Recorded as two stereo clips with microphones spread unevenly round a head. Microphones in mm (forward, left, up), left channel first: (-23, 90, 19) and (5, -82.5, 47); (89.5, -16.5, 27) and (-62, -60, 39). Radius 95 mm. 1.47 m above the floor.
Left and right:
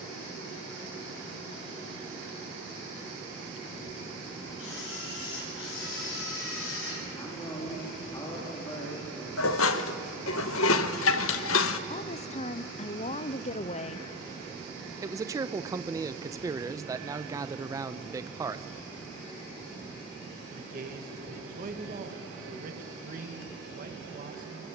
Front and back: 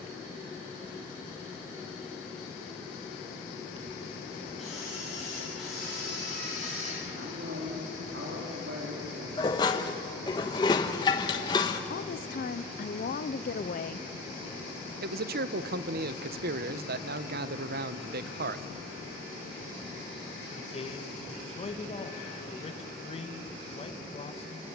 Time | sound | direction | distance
4.6 | a camera shutter | 105° left | 8 m
7.1 | a man speaking | 170° left | 3.5 m
9.4 | dishes clattering | 85° left | 0.9 m
11.9 | a woman speaking | 50° left | 0.8 m
15.0 | a man speaking | 150° right | 0.7 m
20.5 | a man speaking | 35° right | 2.5 m